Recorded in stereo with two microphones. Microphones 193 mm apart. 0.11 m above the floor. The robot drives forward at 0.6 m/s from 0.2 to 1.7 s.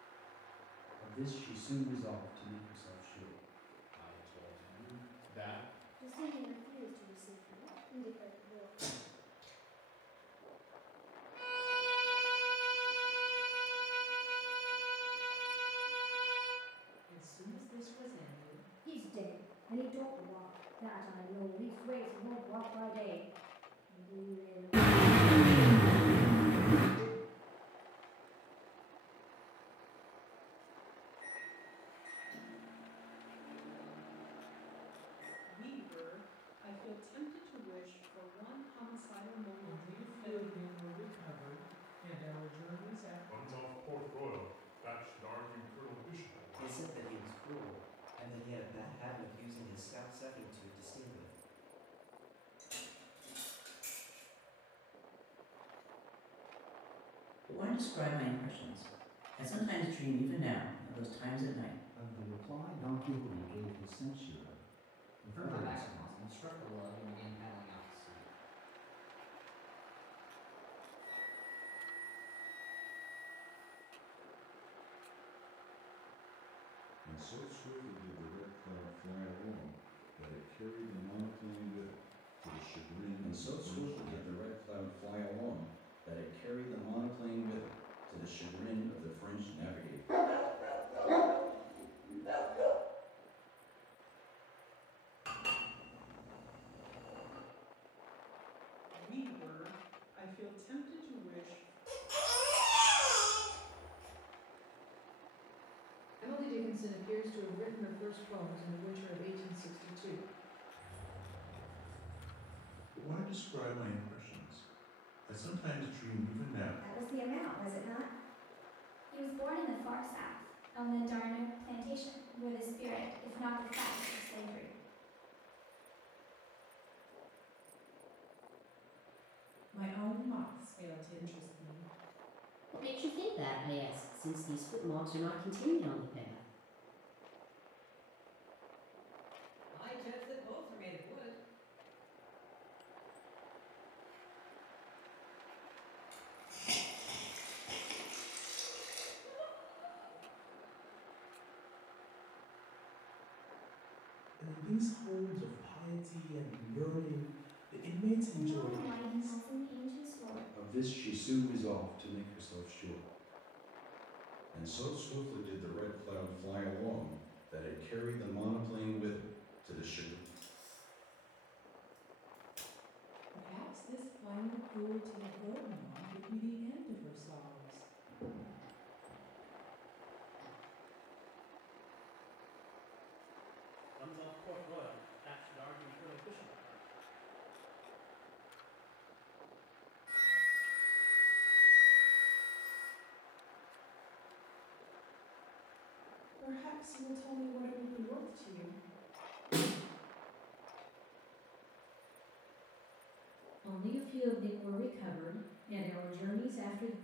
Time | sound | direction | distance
1.0 | a man speaking | 10° right (ahead or behind) | 1.4 m
4.0 | a man speaking | 20° left (ahead or behind) | 1.4 m
6.0 | a woman speaking | 45° left (ahead or behind) | 1.5 m
8.8 | tape being pulled | 15° right (ahead or behind) | 1.6 m
11.3 | a violin | 25° left (ahead or behind) | 0.8 m
17.1 | a woman speaking | 15° left (ahead or behind) | 1.8 m
18.9 | a woman speaking | 20° right (ahead or behind) | 1.5 m
24.7 | a drill | 10° right (ahead or behind) | 0.8 m
27.0 | a cowbell | 30° left (ahead or behind) | 1.6 m
31.2 | a microwave | 35° left (ahead or behind) | 1.2 m
35.5 | a woman speaking | 25° left (ahead or behind) | 1.2 m
39.6 | a woman speaking | centre (ahead or behind) | 1.1 m
43.3 | a man speaking | 15° left (ahead or behind) | 1.5 m
46.6 | a man speaking | 50° left (ahead or behind) | 1.6 m
52.6 | a dropped coin | 35° left (ahead or behind) | 1.8 m
57.5 | a man speaking | 25° left (ahead or behind) | 1.4 m
62.0 | a man speaking | 10° right (ahead or behind) | 1.3 m
65.3 | a man speaking | 20° right (ahead or behind) | 1.1 m
71.0 | a flute | 30° right (ahead or behind) | 0.8 m
77.0 | a man speaking | 15° right (ahead or behind) | 1.2 m
83.2 | a man speaking | 5° right (ahead or behind) | 1.5 m
90.1 | a dog barking | centre (ahead or behind) | 0.7 m
95.2 | dishes clattering | centre (ahead or behind) | 1.2 m
98.9 | a woman speaking | 5° right (ahead or behind) | 1.3 m
101.9 | a baby crying | 45° left (ahead or behind) | 1.5 m
106.2 | a woman speaking | 5° left (ahead or behind) | 1.6 m
110.8 | keys jangling | 5° left (ahead or behind) | 0.8 m
113.0 | a man speaking | 15° left (ahead or behind) | 1.6 m
116.8 | a woman speaking | 15° right (ahead or behind) | 1.5 m
119.1 | a woman speaking | 5° left (ahead or behind) | 1.7 m
123.7 | crushing | 5° left (ahead or behind) | 0.6 m
129.7 | a woman speaking | 25° left (ahead or behind) | 1.6 m
132.7 | a woman speaking | 25° right (ahead or behind) | 1.1 m
139.7 | a man speaking | 40° left (ahead or behind) | 1.8 m
146.1 | a hiss | 10° left (ahead or behind) | 0.5 m
149.2 | laughter | 30° left (ahead or behind) | 1.6 m
154.4 | a woman speaking | 35° left (ahead or behind) | 1.8 m
158.3 | a woman speaking | centre (ahead or behind) | 2.0 m
160.5 | a man speaking | 45° left (ahead or behind) | 1.5 m
164.5 | a man speaking | 5° left (ahead or behind) | 1.5 m
170.2 | tape being pulled | 5° right (ahead or behind) | 0.8 m
173.3 | a woman speaking | 30° left (ahead or behind) | 1.3 m
178.1 | a crack | 40° left (ahead or behind) | 1.3 m
184.0 | a man speaking | 45° left (ahead or behind) | 1.5 m
190.1 | a flute | 20° left (ahead or behind) | 1.7 m
196.4 | a woman speaking | 10° left (ahead or behind) | 1.5 m
199.5 | a snare drum | 5° left (ahead or behind) | 0.9 m
203.6 | a woman speaking | 35° left (ahead or behind) | 1.6 m